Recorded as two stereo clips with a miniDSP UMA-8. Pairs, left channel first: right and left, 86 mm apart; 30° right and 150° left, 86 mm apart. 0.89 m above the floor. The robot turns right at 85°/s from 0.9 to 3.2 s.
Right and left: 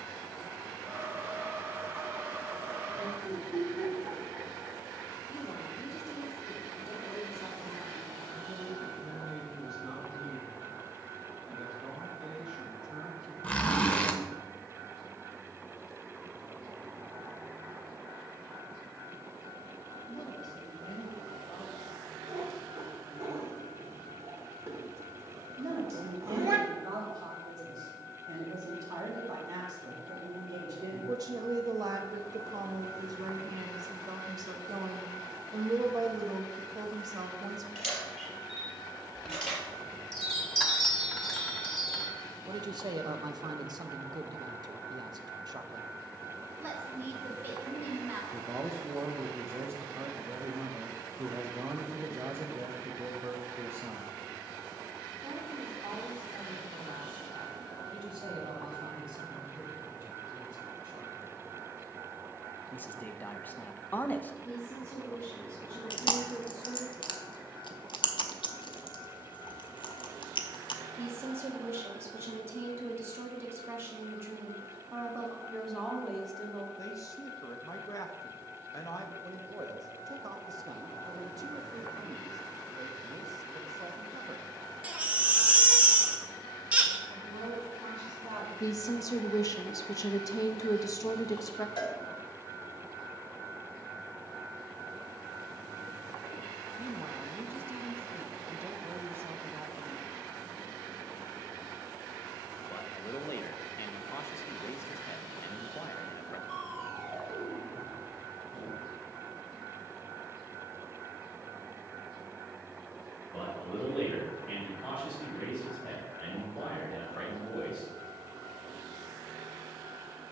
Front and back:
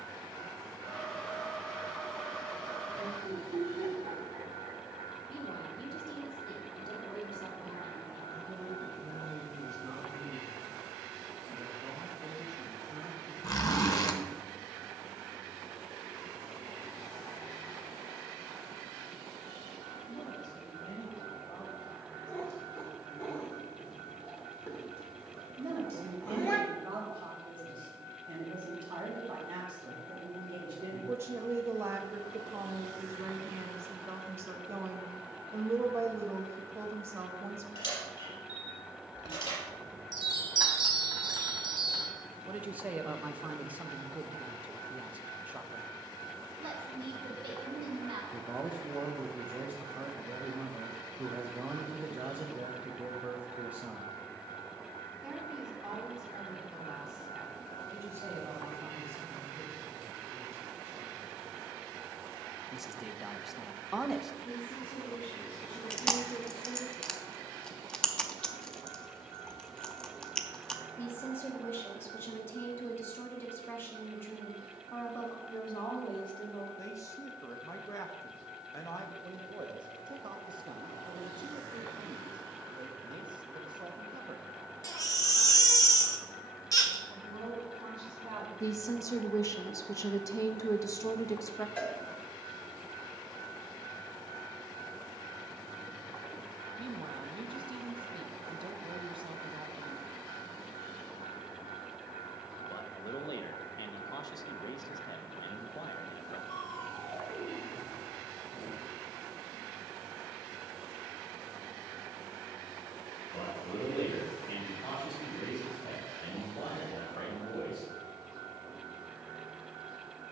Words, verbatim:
Unfortunately, the lad gripped the pommel with his right hand as he felt himself going, and little by little he pulled himself once more. What did you say about my finding something good here? He asked sharply. Let's leave the bickering now. If all four would rejoice the heart of every mother who has gone through the jaws of death to give birth to a son. Therapy is always better than the last step. What did you say about my finding something good here? He asked sharply. Missus Dave Dyer snapped. On it! We seek solutions which will communicate the solutions. These censored wishes, which unattain to a distorted expression in the dream, are above others always devoted. They snicker at my grafting, and I will employ it. Take off the skunk, put in two or three pennies, flake mace, put salt and pepper. These censored wishes, which unattain to a distorted expression. Meanwhile, you just eat and sleep, and don't worry yourself about anything. But a little later, Ham cautiously raised his head and inquired in a friendly But a little later, Ham cautiously raised his head and inquired in a frightened voice.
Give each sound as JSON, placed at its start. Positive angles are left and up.
{"t": 3.0, "sound": "laughter", "azimuth_deg": 145, "distance_m": 2.5}
{"t": 5.3, "sound": "a woman speaking", "azimuth_deg": -40, "distance_m": 2.0}
{"t": 8.3, "sound": "a man speaking", "azimuth_deg": 165, "distance_m": 1.1}
{"t": 13.4, "sound": "a zipper", "azimuth_deg": -20, "distance_m": 0.7}
{"t": 20.1, "sound": "a woman speaking", "azimuth_deg": -55, "distance_m": 2.0}
{"t": 22.3, "sound": "a cat meowing", "azimuth_deg": 30, "distance_m": 1.5}
{"t": 25.6, "sound": "a woman speaking", "azimuth_deg": 130, "distance_m": 1.7}
{"t": 31.1, "sound": "a woman speaking", "azimuth_deg": 100, "distance_m": 1.0}
{"t": 37.8, "sound": "a camera shutter", "azimuth_deg": -10, "distance_m": 4.0}
{"t": 39.1, "sound": "a chime", "azimuth_deg": -175, "distance_m": 1.3}
{"t": 42.5, "sound": "a woman speaking", "azimuth_deg": 80, "distance_m": 0.6}
{"t": 46.6, "sound": "a woman speaking", "azimuth_deg": 150, "distance_m": 2.0}
{"t": 48.3, "sound": "a man speaking", "azimuth_deg": 100, "distance_m": 0.7}
{"t": 55.2, "sound": "a woman speaking", "azimuth_deg": 70, "distance_m": 1.9}
{"t": 57.9, "sound": "a woman speaking", "azimuth_deg": 95, "distance_m": 2.5}
{"t": 62.7, "sound": "a man speaking", "azimuth_deg": -125, "distance_m": 0.5}
{"t": 64.5, "sound": "a woman speaking", "azimuth_deg": -25, "distance_m": 1.8}
{"t": 65.9, "sound": "chewing", "azimuth_deg": -110, "distance_m": 0.7}
{"t": 71.0, "sound": "a woman speaking", "azimuth_deg": 30, "distance_m": 1.5}
{"t": 75.5, "sound": "a woman speaking", "azimuth_deg": -5, "distance_m": 1.6}
{"t": 76.8, "sound": "a man speaking", "azimuth_deg": -65, "distance_m": 0.9}
{"t": 79.2, "sound": "a man speaking", "azimuth_deg": 130, "distance_m": 0.8}
{"t": 84.8, "sound": "a baby crying", "azimuth_deg": 15, "distance_m": 0.9}
{"t": 87.1, "sound": "a woman speaking", "azimuth_deg": 115, "distance_m": 1.8}
{"t": 88.6, "sound": "a woman speaking", "azimuth_deg": -65, "distance_m": 0.7}
{"t": 91.8, "sound": "a cowbell", "azimuth_deg": -100, "distance_m": 1.0}
{"t": 96.8, "sound": "a woman speaking", "azimuth_deg": 150, "distance_m": 0.7}
{"t": 102.7, "sound": "a man speaking", "azimuth_deg": -40, "distance_m": 0.5}
{"t": 106.5, "sound": "crushing", "azimuth_deg": -10, "distance_m": 4.0}
{"t": 113.3, "sound": "a man speaking", "azimuth_deg": -20, "distance_m": 3.5}